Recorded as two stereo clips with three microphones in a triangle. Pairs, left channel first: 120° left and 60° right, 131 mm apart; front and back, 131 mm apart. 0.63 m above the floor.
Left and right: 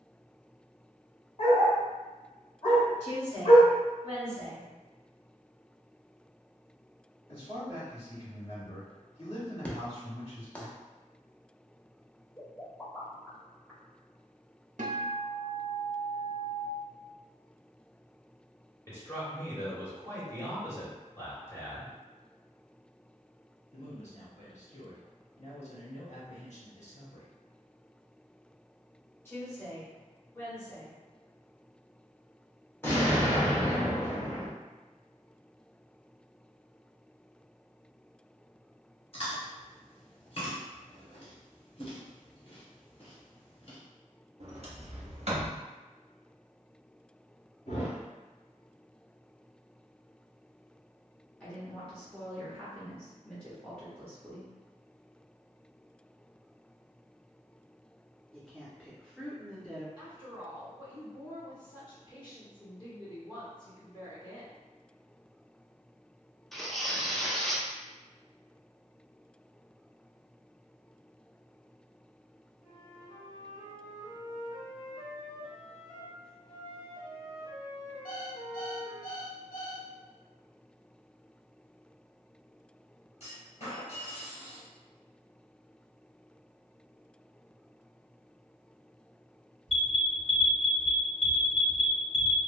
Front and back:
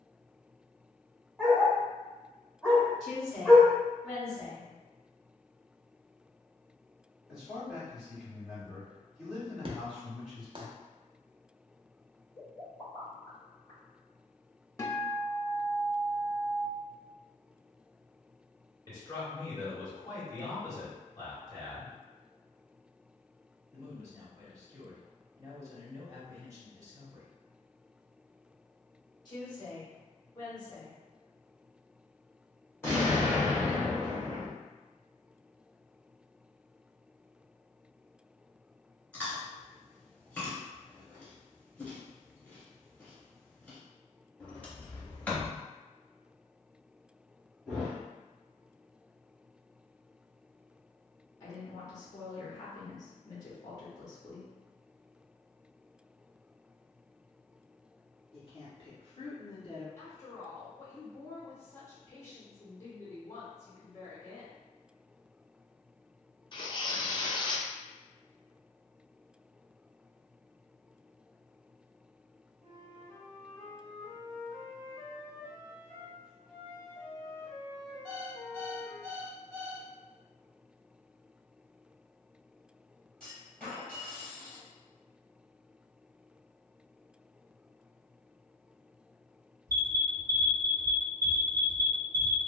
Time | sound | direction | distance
1.4 | a dog barking | 80° left | 1.2 m
3.0 | a woman speaking | 90° left | 1.9 m
7.3 | a man speaking | 95° left | 1.9 m
9.7 | an explosion | 165° right | 0.5 m
12.3 | a pop | 60° left | 1.6 m
14.8 | a guitar | 65° right | 0.7 m
18.9 | a man speaking | 55° left | 1.7 m
23.7 | a man speaking | 120° left | 1.2 m
29.2 | a woman speaking | 50° left | 1.3 m
32.8 | an explosion | 60° left | 1.3 m
39.1 | chewing | 80° left | 1.8 m
44.4 | a sliding door | 80° right | 0.8 m
47.7 | a thud | 85° left | 1.4 m
51.4 | a woman speaking | 40° left | 0.8 m
58.3 | a woman speaking | 35° left | 1.8 m
60.0 | a woman speaking | 65° left | 1.5 m
66.5 | tearing paper | 35° left | 0.5 m
72.6 | a flute | 70° left | 1.1 m
78.0 | an alarm clock | 115° left | 1.2 m
83.2 | a clunk | 85° left | 1.9 m
89.7 | an alarm | 120° left | 1.5 m